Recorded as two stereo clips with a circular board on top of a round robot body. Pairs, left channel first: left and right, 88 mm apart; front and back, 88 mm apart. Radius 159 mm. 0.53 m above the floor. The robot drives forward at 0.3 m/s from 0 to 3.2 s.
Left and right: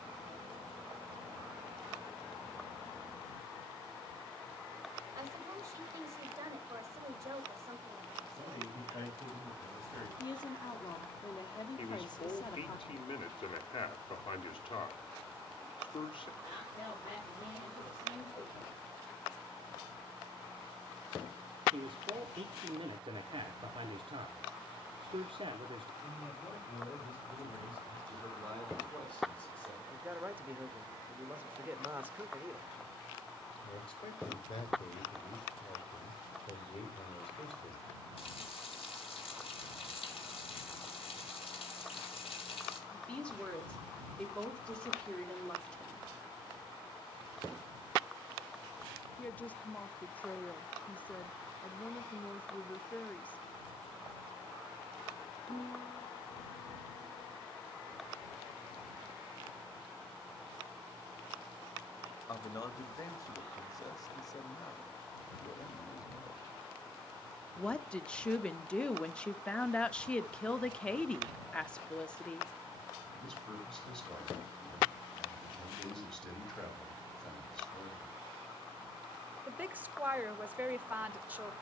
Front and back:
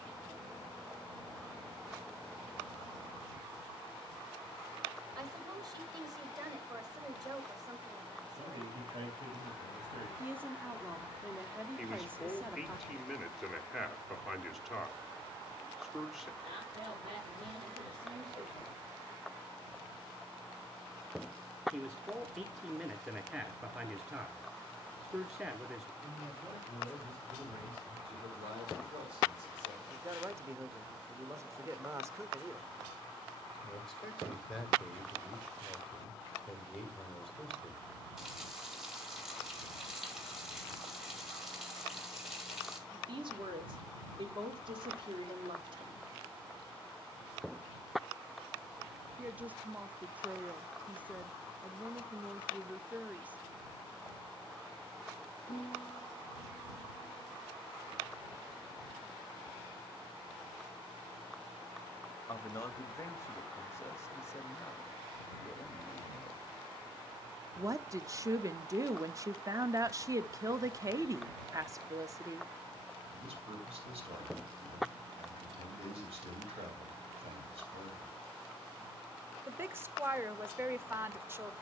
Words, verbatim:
I suppose she thinks you've done it for a silly joke or something of that sort. He is an outlaw, and a heavy he price is set upon him. He was eighteen minutes and a half behind his time. Scrooge said, I fell back again into the same circle. He was full eighteen minutes and a half behind his time. Scrooge sat with his... He's got a right to be hungry, and we mustn't forget Ma's cooking either. I expect in that day to each captain thirty-eight miles distant. At these words, they both disappeared and left him. He had just come off the trail, he said, at one of the North River ferries. Avenant advanced to the princess and said, Madam, what are you in need of? What did Shuben do when she found out she had killed Acadie? Asked Felicity. For this purpose they started, and, after ten days of steady travel, found this garden. The big squire was very fond of children,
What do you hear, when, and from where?
5.2 s a woman speaking: 145° right, 2.5 m
8.3 s a man speaking: 140° left, 5.5 m
10.2 s a woman speaking: 115° left, 1.5 m
11.8 s a man speaking: 90° left, 1.5 m
16.4 s a woman speaking: 145° left, 5.5 m
21.7 s a man speaking: 115° right, 1.6 m
26.0 s a man speaking: 125° left, 6.5 m
28.1 s a man speaking: 165° left, 6 m
29.9 s a man speaking: 145° right, 0.9 m
33.6 s a man speaking: 85° left, 4 m
38.2 s a running tap: 95° left, 2.0 m
42.9 s a woman speaking: 165° left, 2 m
49.2 s a woman speaking: 135° left, 0.6 m
55.5 s a piano: 55° left, 2.5 m
62.3 s a man speaking: 55° left, 1.1 m
67.6 s a woman speaking: 160° left, 0.7 m
73.1 s a man speaking: 175° left, 3.5 m
79.5 s a woman speaking: 145° right, 0.8 m